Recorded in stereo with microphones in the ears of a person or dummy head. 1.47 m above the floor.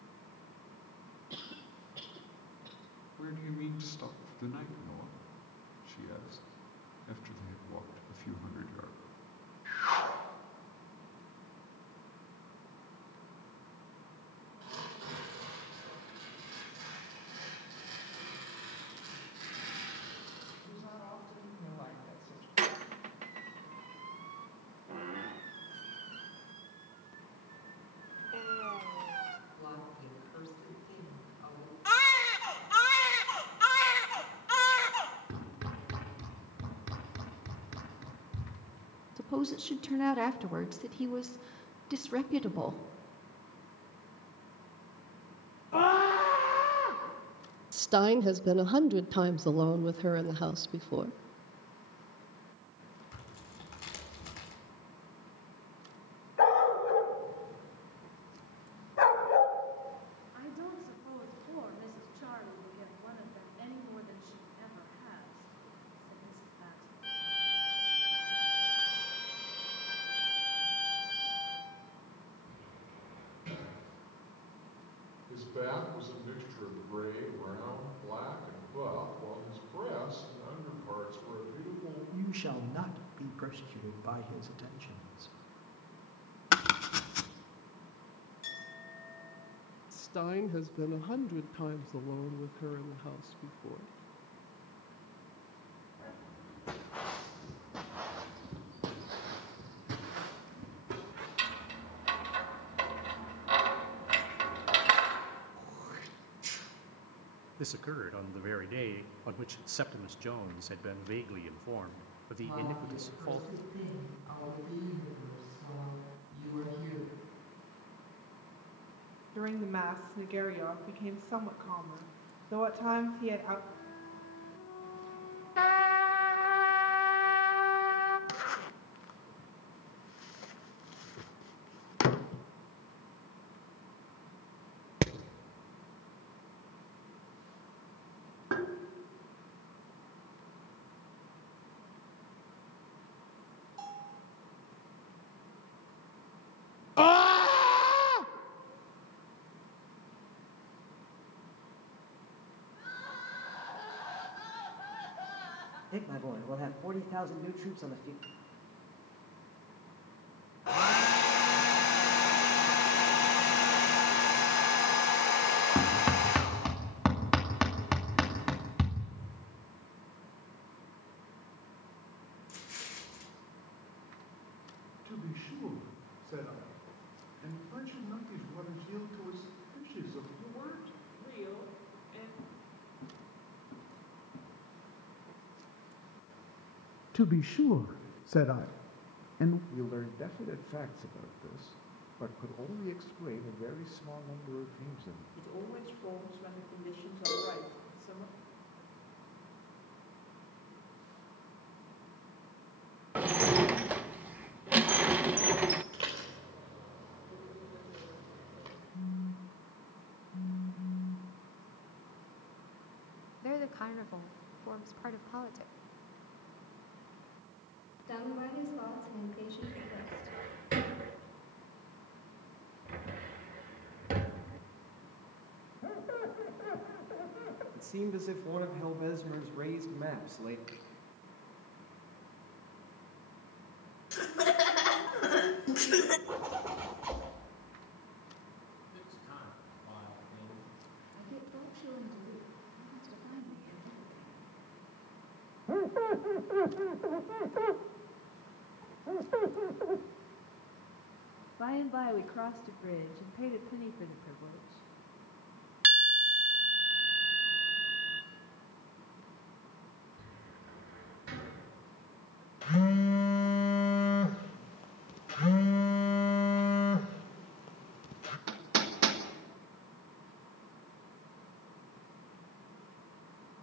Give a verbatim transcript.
"Where do you mean to stop for the night, Noah?" she asked, after they had walked a few hundred yards. It was not often Noah had such a Suppose it should turn out afterwards that he was disreputable. Stein has been a hundred times alone with her in the house before. I don't suppose poor Missus Charlie will get one of them any more than she ever has, said Missus Baxter. His back was a mixture of gray, brown, black, and buff, while his breast and underparts were a beautiful... You shall not be persecuted by his attentions. Stein has been a hundred times alone with her in the house before. This occurred on the very day on which Septimus Jones had been vaguely informed of the iniquitous fault. Thing, our universe, while you are here. During the Mass, Snegiryov became somewhat calmer, though at times he had out... Dick, my boy, we'll have forty thousand new troops on the field. To be sure, said I, and pledge not these waters yield to us fishes of war? Real, and... To be sure, said I, and we learned definite facts about this, but could only explain a very small number of dreams in it. It always forms when the conditions are right. Some There the carnival forms part of politics. Dumb by his thoughts and impatient for rest. It seemed as if one of Helbesmer's raised maps lay... It's time, wild thing. I get twelve shillings a week. Who wants to find me in everything? By and by we crossed a bridge and paid a penny for the privilege.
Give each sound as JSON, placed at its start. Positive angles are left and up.
{"t": 1.3, "sound": "a cough", "side_deg": -10, "distance_m": 1.7}
{"t": 3.2, "sound": "a man speaking", "side_deg": 75, "distance_m": 3.0}
{"t": 9.7, "sound": "a whoosh", "side_deg": 80, "distance_m": 4.0}
{"t": 14.6, "sound": "tearing paper", "side_deg": -60, "distance_m": 9.0}
{"t": 20.6, "sound": "a woman speaking", "side_deg": 25, "distance_m": 6.0}
{"t": 22.6, "sound": "a squeak", "side_deg": -35, "distance_m": 0.8}
{"t": 29.6, "sound": "a woman speaking", "side_deg": 80, "distance_m": 8.5}
{"t": 31.9, "sound": "a baby crying", "side_deg": 15, "distance_m": 1.5}
{"t": 35.3, "sound": "hammering", "side_deg": -85, "distance_m": 9.5}
{"t": 39.2, "sound": "a woman speaking", "side_deg": -5, "distance_m": 1.1}
{"t": 45.7, "sound": "a scream", "side_deg": 45, "distance_m": 1.8}
{"t": 47.7, "sound": "a woman speaking", "side_deg": -25, "distance_m": 0.6}
{"t": 53.1, "sound": "tearing paper", "side_deg": 60, "distance_m": 5.0}
{"t": 56.4, "sound": "a dog barking", "side_deg": 70, "distance_m": 3.0}
{"t": 60.3, "sound": "a woman speaking", "side_deg": -65, "distance_m": 3.0}
{"t": 67.0, "sound": "a violin", "side_deg": 5, "distance_m": 1.9}
{"t": 72.5, "sound": "a cupboard door", "side_deg": -40, "distance_m": 10.0}
{"t": 75.3, "sound": "a man speaking", "side_deg": -30, "distance_m": 7.0}
{"t": 82.1, "sound": "a man speaking", "side_deg": -80, "distance_m": 2.5}
{"t": 86.5, "sound": "chopping", "side_deg": 80, "distance_m": 0.9}
{"t": 88.4, "sound": "a clink", "side_deg": 45, "distance_m": 7.5}
{"t": 89.9, "sound": "a woman speaking", "side_deg": 45, "distance_m": 0.6}
{"t": 96.0, "sound": "footsteps", "side_deg": 20, "distance_m": 4.5}
{"t": 101.4, "sound": "scissors", "side_deg": -40, "distance_m": 2.5}
{"t": 105.6, "sound": "throat clearing", "side_deg": -60, "distance_m": 2.5}
{"t": 107.6, "sound": "a man speaking", "side_deg": -70, "distance_m": 1.0}
{"t": 112.4, "sound": "a woman speaking", "side_deg": -80, "distance_m": 8.5}
{"t": 119.3, "sound": "a woman speaking", "side_deg": -30, "distance_m": 2.5}
{"t": 123.7, "sound": "a flute", "side_deg": 75, "distance_m": 5.0}
{"t": 125.6, "sound": "a trumpet", "side_deg": 50, "distance_m": 1.5}
{"t": 128.3, "sound": "a zipper", "side_deg": 60, "distance_m": 0.6}
{"t": 135.0, "sound": "hammering", "side_deg": -35, "distance_m": 0.6}
{"t": 138.5, "sound": "tapping", "side_deg": -85, "distance_m": 2.5}
{"t": 143.8, "sound": "a bell", "side_deg": -20, "distance_m": 2.0}
{"t": 147.0, "sound": "a scream", "side_deg": 25, "distance_m": 0.9}
{"t": 152.8, "sound": "crying", "side_deg": 20, "distance_m": 3.5}
{"t": 155.9, "sound": "a man speaking", "side_deg": -15, "distance_m": 2.5}
{"t": 158.2, "sound": "a piano", "side_deg": -75, "distance_m": 4.0}
{"t": 160.7, "sound": "a hair dryer", "side_deg": 55, "distance_m": 1.6}
{"t": 165.8, "sound": "hammering", "side_deg": 0, "distance_m": 2.5}
{"t": 172.5, "sound": "an explosion", "side_deg": 40, "distance_m": 2.5}
{"t": 175.1, "sound": "a man speaking", "side_deg": -15, "distance_m": 4.5}
{"t": 180.4, "sound": "a woman speaking", "side_deg": 25, "distance_m": 5.0}
{"t": 182.4, "sound": "footsteps", "side_deg": 70, "distance_m": 6.0}
{"t": 187.1, "sound": "a man speaking", "side_deg": 65, "distance_m": 0.6}
{"t": 189.7, "sound": "a man speaking", "side_deg": 20, "distance_m": 1.4}
{"t": 195.4, "sound": "a woman speaking", "side_deg": 40, "distance_m": 3.5}
{"t": 197.2, "sound": "a cowbell", "side_deg": 70, "distance_m": 9.0}
{"t": 203.2, "sound": "dishes clattering", "side_deg": -10, "distance_m": 0.6}
{"t": 205.9, "sound": "dishes clattering", "side_deg": -20, "distance_m": 4.0}
{"t": 208.9, "sound": "a phone buzzing", "side_deg": 75, "distance_m": 0.7}
{"t": 213.4, "sound": "a woman speaking", "side_deg": 80, "distance_m": 0.9}
{"t": 218.1, "sound": "a woman speaking", "side_deg": 50, "distance_m": 6.5}
{"t": 219.6, "sound": "a cupboard door", "side_deg": -40, "distance_m": 1.0}
{"t": 225.8, "sound": "a squeak", "side_deg": 55, "distance_m": 2.0}
{"t": 227.8, "sound": "a man speaking", "side_deg": -40, "distance_m": 1.7}
{"t": 230.7, "sound": "a finger snap", "side_deg": -65, "distance_m": 7.5}
{"t": 234.1, "sound": "laughter", "side_deg": 60, "distance_m": 1.0}
{"t": 236.3, "sound": "a zipper", "side_deg": -10, "distance_m": 2.5}
{"t": 238.9, "sound": "a man speaking", "side_deg": 55, "distance_m": 7.5}
{"t": 241.2, "sound": "a woman speaking", "side_deg": -65, "distance_m": 4.0}
{"t": 245.7, "sound": "a squeak", "side_deg": -15, "distance_m": 0.6}
{"t": 251.6, "sound": "a woman speaking", "side_deg": 70, "distance_m": 0.9}
{"t": 255.8, "sound": "a bell", "side_deg": -10, "distance_m": 1.1}
{"t": 260.2, "sound": "a cupboard door", "side_deg": -80, "distance_m": 5.0}
{"t": 262.6, "sound": "a phone buzzing", "side_deg": 30, "distance_m": 1.1}
{"t": 268.5, "sound": "hammering", "side_deg": -75, "distance_m": 2.0}